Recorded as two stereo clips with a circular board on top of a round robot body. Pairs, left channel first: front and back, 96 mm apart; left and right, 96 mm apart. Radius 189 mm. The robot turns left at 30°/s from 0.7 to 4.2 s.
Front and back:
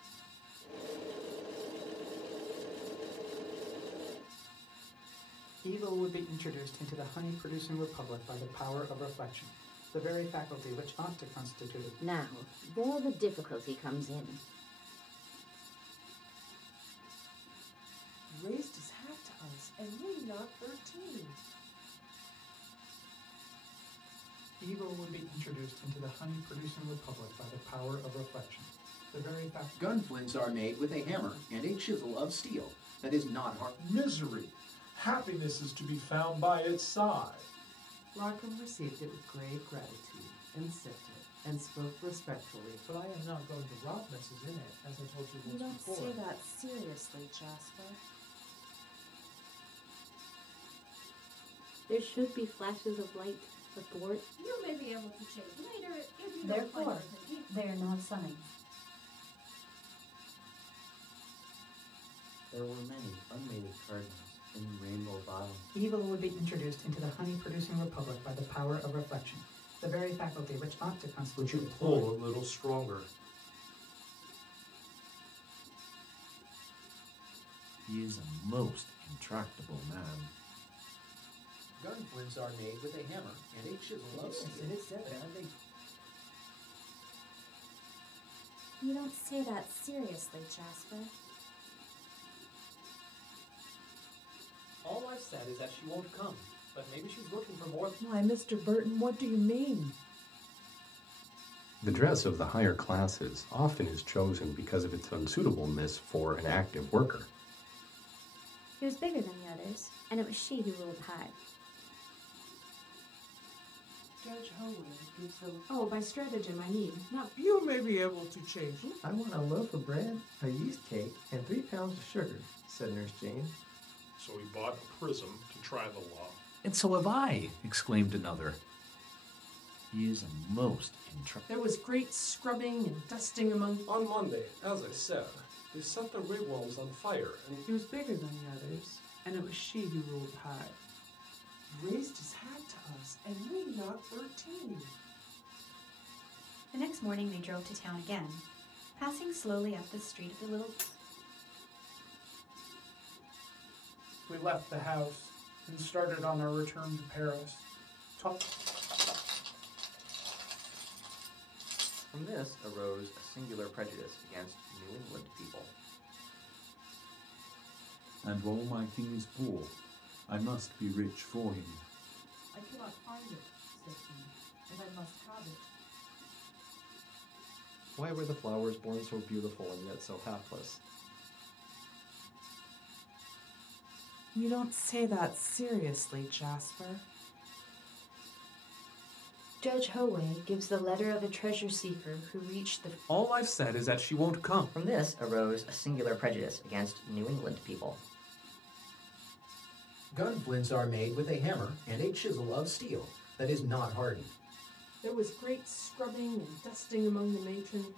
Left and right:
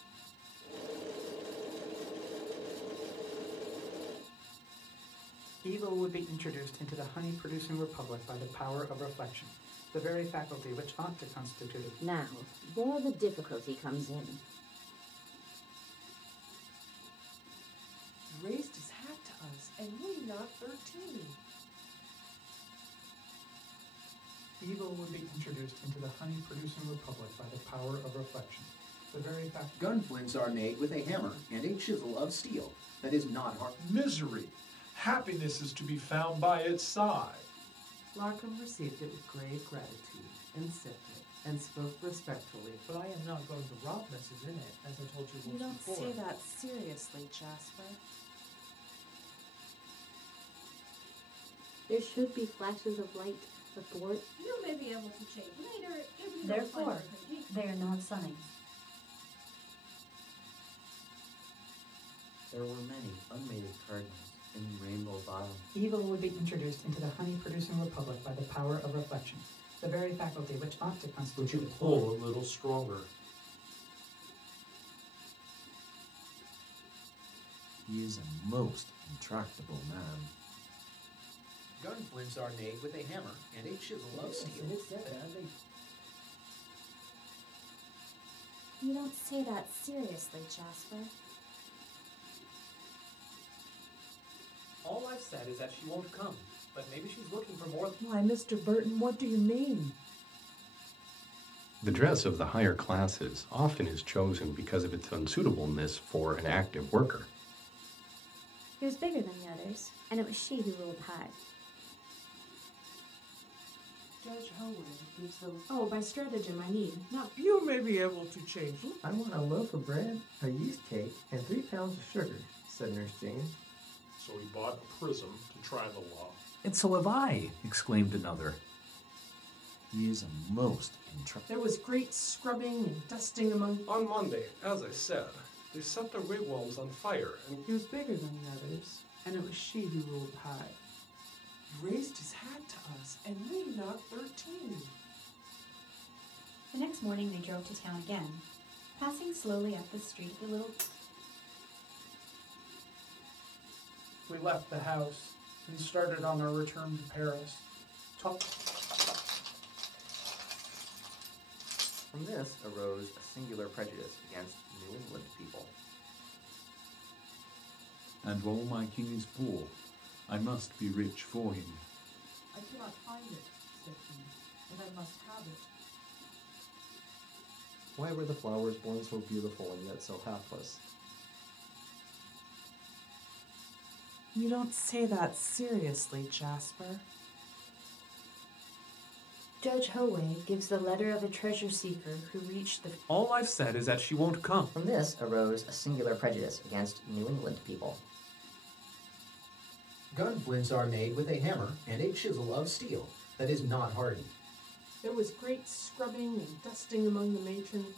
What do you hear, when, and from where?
5.6 s a man speaking: 25° left, 1.1 m
12.0 s a woman speaking: 60° right, 1.2 m
18.3 s a woman speaking: 15° left, 1.1 m
24.6 s a man speaking: 40° right, 1.5 m
29.8 s a man speaking: 105° left, 1.4 m
33.8 s a man speaking: straight ahead, 1.5 m
38.1 s a woman speaking: 140° right, 0.9 m
42.9 s a woman speaking: 20° right, 1.1 m
45.5 s a woman speaking: 175° left, 0.7 m
51.9 s a woman speaking: 55° right, 1.1 m
54.4 s a woman speaking: 30° right, 1.5 m
56.4 s a woman speaking: 170° right, 1.2 m
62.5 s a man speaking: 25° left, 1.3 m
65.7 s a man speaking: 40° right, 1.6 m
71.4 s a man speaking: 85° right, 1.5 m
77.9 s a man speaking: 120° right, 0.7 m
81.8 s a man speaking: straight behind, 1.0 m
84.1 s a man speaking: 95° right, 1.1 m
88.8 s a woman speaking: 50° right, 1.1 m
94.8 s a man speaking: 30° left, 1.2 m
98.0 s a woman speaking: 130° right, 0.7 m
101.8 s a man speaking: 15° right, 0.7 m
108.8 s a woman speaking: 50° right, 0.6 m
114.2 s a woman speaking: 115° left, 1.2 m
115.7 s a woman speaking: 50° right, 1.7 m
117.4 s a woman speaking: 40° right, 0.7 m
119.0 s a man speaking: 85° right, 0.9 m
124.2 s a man speaking: 95° left, 0.9 m
126.6 s a man speaking: 85° left, 0.6 m
129.9 s a man speaking: 115° right, 0.7 m
131.5 s a woman speaking: 95° right, 1.4 m
133.9 s a man speaking: 165° left, 1.0 m
137.7 s a woman speaking: 70° left, 0.8 m
141.7 s a woman speaking: 175° left, 1.4 m
146.7 s a woman speaking: 85° right, 1.5 m
150.8 s a dropped coin: 25° right, 0.9 m
154.3 s a man speaking: 115° right, 1.3 m
158.4 s keys jangling: 145° right, 0.8 m
162.1 s a man speaking: 125° left, 0.7 m
168.2 s a man speaking: 165° left, 0.6 m
172.5 s a woman speaking: 45° right, 2.0 m
178.0 s a man speaking: 75° right, 0.6 m
184.3 s a woman speaking: 50° right, 0.8 m
189.6 s a woman speaking: 70° left, 1.2 m
193.1 s a man speaking: 40° left, 0.6 m
194.8 s a man speaking: 105° right, 0.8 m
200.1 s a man speaking: 45° right, 1.8 m
205.0 s a woman speaking: 25° right, 1.3 m